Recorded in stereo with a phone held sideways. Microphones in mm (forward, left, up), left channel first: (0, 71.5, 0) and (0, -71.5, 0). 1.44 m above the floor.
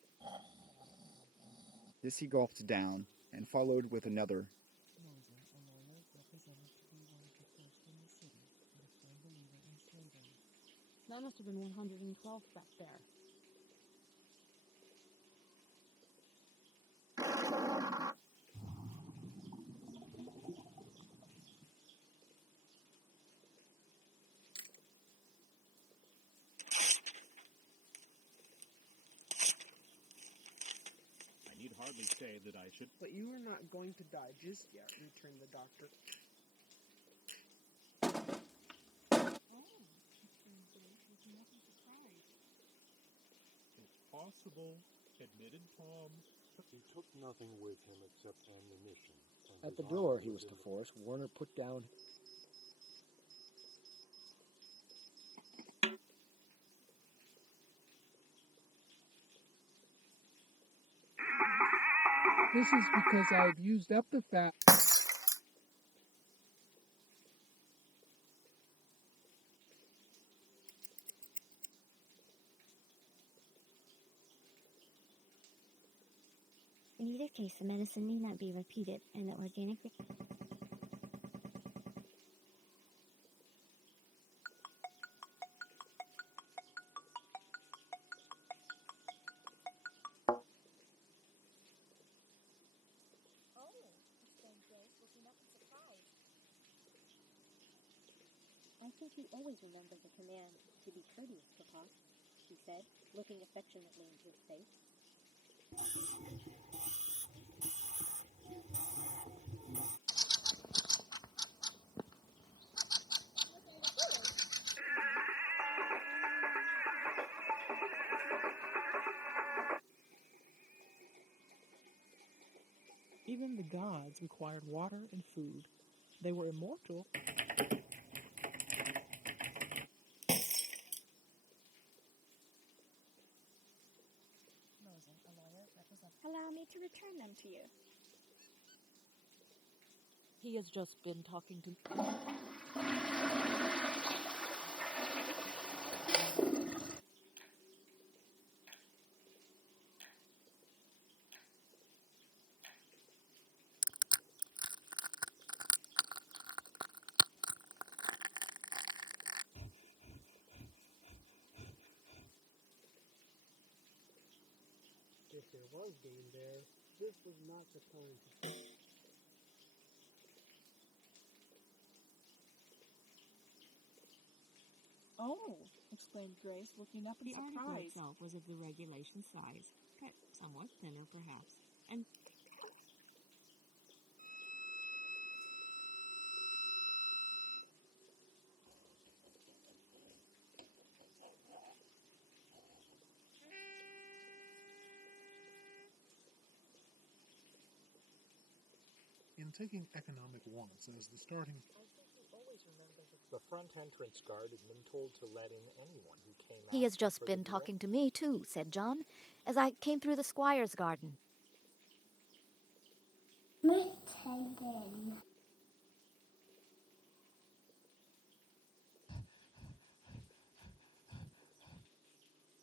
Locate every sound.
0.2 s snoring: 30° right (ahead or behind)
2.0 s a man speaking: 85° right
5.0 s a woman speaking: 45° right (ahead or behind)
11.1 s a woman speaking: 35° left (ahead or behind)
17.2 s an explosion: 25° right (ahead or behind)
18.5 s a splash: 40° right (ahead or behind)
24.6 s chewing: 35° left (ahead or behind)
26.6 s tearing paper: 55° right (ahead or behind)
31.5 s a man speaking: 60° right (ahead or behind)
33.0 s a woman speaking: 85° left
34.9 s a finger snap: 75° right (ahead or behind)
38.0 s a thud: 5° left (ahead or behind)
39.5 s a woman speaking: 80° right
43.8 s a man speaking: 55° right (ahead or behind)
46.7 s a man speaking: 45° right (ahead or behind)
49.6 s a man speaking: 40° right (ahead or behind)
52.0 s an alarm clock: 75° right (ahead or behind)
55.8 s a snare drum: 45° right (ahead or behind)
61.2 s singing: 15° right (ahead or behind)
62.5 s a woman speaking: 85° right
64.6 s breaking glass: 25° right (ahead or behind)
70.7 s scissors: 80° right
77.0 s a woman speaking: 55° right (ahead or behind)
80.0 s a gunshot: 60° right (ahead or behind)
84.5 s a ringtone: 15° left (ahead or behind)
90.3 s a thud: 30° left (ahead or behind)
93.5 s a woman speaking: 40° right (ahead or behind)
98.8 s a woman speaking: 50° right (ahead or behind)
105.7 s a scream: 60° right (ahead or behind)
110.1 s a bird: 30° left (ahead or behind)
114.8 s singing: 15° right (ahead or behind)
119.9 s singing: 85° right
123.3 s a woman speaking: 55° right (ahead or behind)
127.1 s typing on a keyboard: 65° right (ahead or behind)
130.2 s breaking glass: 55° right (ahead or behind)
134.8 s a woman speaking: 30° right (ahead or behind)
136.2 s a woman speaking: 65° right (ahead or behind)
138.4 s a squeak: 80° right
140.4 s a woman speaking: 40° right (ahead or behind)
141.8 s a toilet flushing: 5° left (ahead or behind)
147.4 s a finger snap: 10° right (ahead or behind)
153.8 s crushing: 30° right (ahead or behind)
159.6 s breathing: 55° left (ahead or behind)
165.3 s a man speaking: 85° right
168.4 s a snare drum: 55° left (ahead or behind)
175.2 s a woman speaking: 45° left (ahead or behind)
177.2 s a woman speaking: 55° right (ahead or behind)
182.1 s a splash: 65° left (ahead or behind)
184.2 s a violin: 65° right (ahead or behind)
188.7 s chopping: 80° right
193.4 s a trumpet: 70° right (ahead or behind)
199.4 s a man speaking: 85° right
201.7 s a woman speaking: 40° right (ahead or behind)
203.3 s a man speaking: 40° right (ahead or behind)
206.7 s a woman speaking: 5° right (ahead or behind)
213.6 s a child speaking: 35° left (ahead or behind)
219.1 s breathing: 40° left (ahead or behind)